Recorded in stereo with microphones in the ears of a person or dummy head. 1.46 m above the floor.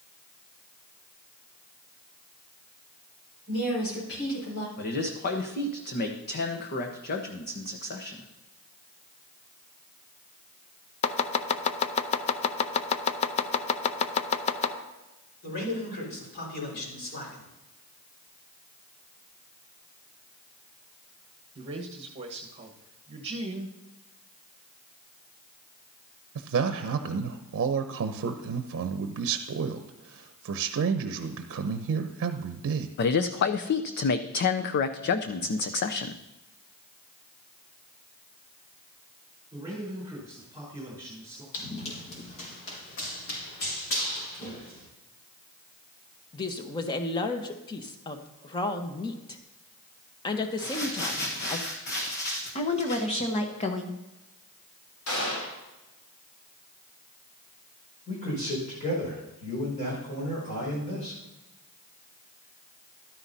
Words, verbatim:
Mira has repeated the lie. But it is quite a feat to make ten correct judgments in succession. The rate of increase of population is slacking. He raised his voice and called, Eugene! If that happened, all our comfort and fun would be spoiled, for strangers would be coming here every day. But it is quite a feat to make ten correct judgments in succession. The rate of increase of population is slacking. This was a large piece of raw meat, and at the same time, I... I wonder whether she'll like going. We could sit together, you in that corner, I in this.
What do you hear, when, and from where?
3.5 s a woman speaking: 80° left, 5.5 m
4.8 s a man speaking: 50° left (ahead or behind), 1.1 m
11.0 s chopping: 30° left (ahead or behind), 0.6 m
15.4 s a man speaking: 55° left (ahead or behind), 5 m
21.6 s a man speaking: 25° right (ahead or behind), 1.3 m
26.4 s a man speaking: 70° right (ahead or behind), 0.7 m
33.0 s a man speaking: 50° left (ahead or behind), 0.5 m
39.5 s a man speaking: 10° right (ahead or behind), 4 m
41.5 s running footsteps: 45° left (ahead or behind), 3 m; by 44.9 s 65° left (ahead or behind), 6.5 m
46.3 s a woman speaking: 20° left (ahead or behind), 1.0 m
50.6 s crumpling: 55° left (ahead or behind), 1.3 m
52.5 s a woman speaking: 35° left (ahead or behind), 1.0 m
55.1 s a gunshot: 80° left, 3 m
58.1 s a man speaking: 40° left (ahead or behind), 5 m